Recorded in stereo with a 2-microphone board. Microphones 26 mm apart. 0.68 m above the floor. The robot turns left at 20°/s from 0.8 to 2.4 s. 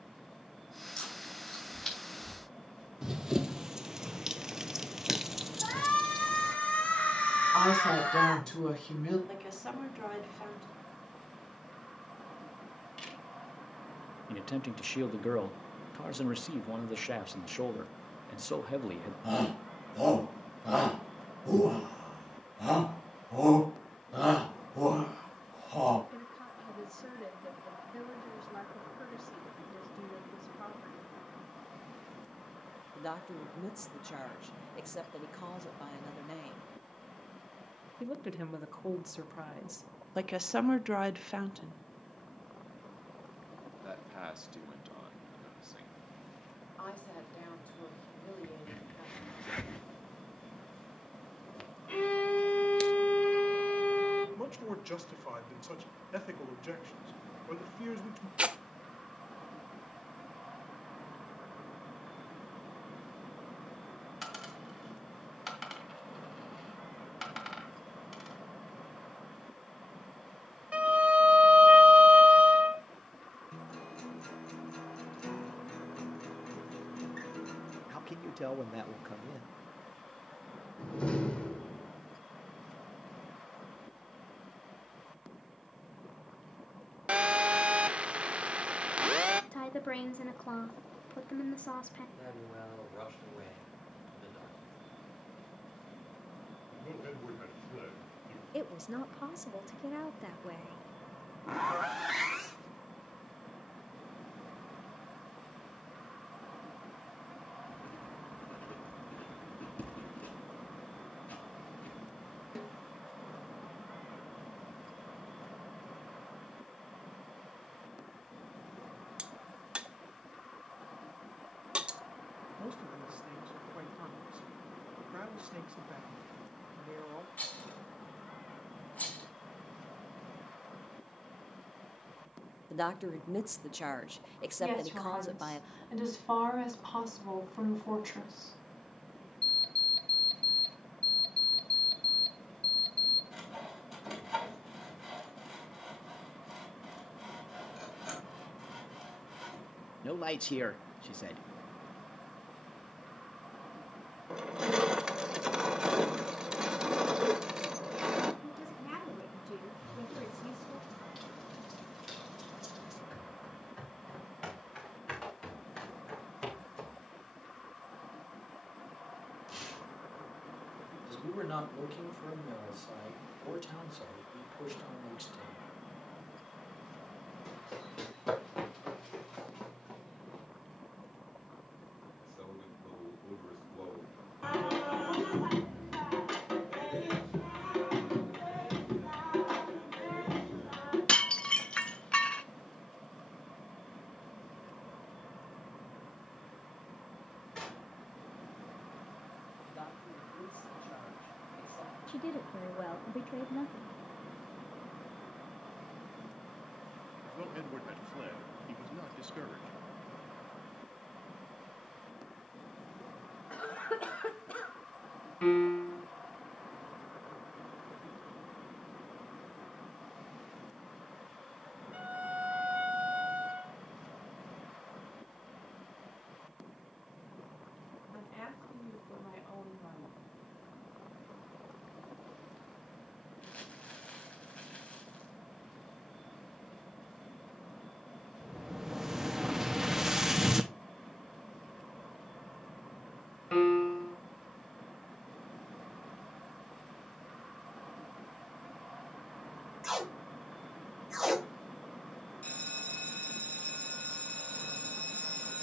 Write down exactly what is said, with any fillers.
I sat down to a humiliating. Like a summer-dried fountain. In attempting to shield the girl, Tarzan received one of the shafts in the shoulder, and so heavily had had asserted that the villagers' lack of courtesy was due to his poverty. The doctor admits the charge, except that he calls it by another name. He looked at him with a cold surprise. Like a summer-dried fountain. That passed, he went on, noticing. I sat down to a humiliating fountain. Much more justified than such ethical objections are the fears which... How can you tell when that will come in? Tie the brains in a cloth. Put them in the saucepan. Manuel rushed away into the darkness. Although Edward had fled, he... It was not possible to get out that way. Most of these snakes are quite harmless, but rattlesnakes abound, and they are all... The doctor admits the charge, except yes, that he calls it by a... and as far as possible from the fortress. No lights here, she said. It doesn't matter what you do, whether it's useful. As we were not looking for a mill site or town site, we pushed on next day. Its elegant little odorous globe. The doctor admits the charge, except she did it very well and betrayed nothing. Although Edward had fled, he was not discouraged. I'm asking you for my own money.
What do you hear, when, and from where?
1.0 s chewing: 40° left (ahead or behind), 5 m; by 2.5 s 15° left (ahead or behind), 5 m
3.0 s running footsteps: 20° right (ahead or behind), 1.1 m; by 6.5 s 5° right (ahead or behind), 1.3 m
5.6 s a shout: 55° left (ahead or behind), 2.5 m
7.5 s a woman speaking: 25° left (ahead or behind), 6 m
9.3 s a woman speaking: centre (ahead or behind), 4 m
13.0 s a camera shutter: 25° left (ahead or behind), 3.5 m
14.3 s a man speaking: 10° left (ahead or behind), 0.8 m
19.2 s a shout: centre (ahead or behind), 5.5 m
26.1 s a woman speaking: 15° left (ahead or behind), 1.2 m
33.0 s a woman speaking: 15° left (ahead or behind), 0.8 m
38.0 s a woman speaking: 5° right (ahead or behind), 1.2 m
40.1 s a woman speaking: 20° right (ahead or behind), 0.7 m
43.8 s a man speaking: 25° right (ahead or behind), 1.3 m
46.8 s a woman speaking: 65° left (ahead or behind), 3 m
48.4 s a crack: 35° left (ahead or behind), 1.3 m
51.9 s a violin: 65° left (ahead or behind), 1.7 m
54.4 s a man speaking: 5° right (ahead or behind), 2.5 m
58.4 s tearing paper: 50° right (ahead or behind), 0.7 m
64.2 s a dropped coin: centre (ahead or behind), 2.5 m
70.7 s a violin: 65° right (ahead or behind), 0.6 m
73.5 s a guitar: 30° left (ahead or behind), 4.5 m
77.9 s a man speaking: 5° right (ahead or behind), 0.6 m
80.8 s a door slam: 45° left (ahead or behind), 1.4 m
87.1 s a phone buzzing: 50° right (ahead or behind), 0.6 m
89.5 s a woman speaking: 60° left (ahead or behind), 1.3 m
92.2 s a man speaking: 20° left (ahead or behind), 9 m
96.7 s a man speaking: 35° left (ahead or behind), 4.5 m
98.5 s a woman speaking: 15° right (ahead or behind), 0.8 m
101.5 s a zipper: centre (ahead or behind), 1.3 m
107.7 s writing: 75° left (ahead or behind), 4 m
112.5 s a snare drum: centre (ahead or behind), 2.5 m
119.2 s a crack: 45° right (ahead or behind), 0.8 m
122.6 s a man speaking: 45° right (ahead or behind), 1.1 m
127.4 s a rattle: 85° left, 4 m
132.7 s a woman speaking: 5° right (ahead or behind), 0.7 m
134.6 s a woman speaking: 5° right (ahead or behind), 5 m
139.4 s an alarm clock: 40° left (ahead or behind), 1.0 m
143.3 s sawing: centre (ahead or behind), 4.5 m
150.0 s a man speaking: 45° left (ahead or behind), 0.7 m
154.3 s crushing: 30° right (ahead or behind), 0.9 m
158.4 s a woman speaking: 5° right (ahead or behind), 6.5 m
159.8 s running footsteps: 20° left (ahead or behind), 8.5 m; by 163.0 s 10° right (ahead or behind), 7.5 m
163.1 s running footsteps: 20° left (ahead or behind), 7 m; by 167.0 s 30° left (ahead or behind), 2 m
169.5 s tearing paper: centre (ahead or behind), 5.5 m
171.1 s a man speaking: 10° left (ahead or behind), 4.5 m
177.4 s running footsteps: 20° left (ahead or behind), 8 m; by 180.4 s 15° left (ahead or behind), 3.5 m
182.2 s a man speaking: 10° left (ahead or behind), 4 m
184.4 s singing: 5° left (ahead or behind), 6.5 m
191.1 s dishes clattering: 45° left (ahead or behind), 0.6 m
197.6 s knocking: 30° left (ahead or behind), 6.5 m
199.7 s a woman speaking: 75° left (ahead or behind), 4 m
202.1 s a woman speaking: 40° left (ahead or behind), 0.7 m
207.2 s a man speaking: 35° right (ahead or behind), 0.9 m
213.5 s a cough: 60° left (ahead or behind), 1.9 m
215.4 s a piano: 55° left (ahead or behind), 2.5 m
221.9 s a violin: 80° right, 1.1 m
228.1 s a woman speaking: 20° left (ahead or behind), 5.5 m
233.4 s crumpling: 55° left (ahead or behind), 3.5 m
238.4 s an explosion: 15° right (ahead or behind), 0.8 m
243.5 s a piano: 40° left (ahead or behind), 2 m
249.8 s tape being pulled: 15° right (ahead or behind), 1.0 m
252.4 s a bell: 70° left (ahead or behind), 4.5 m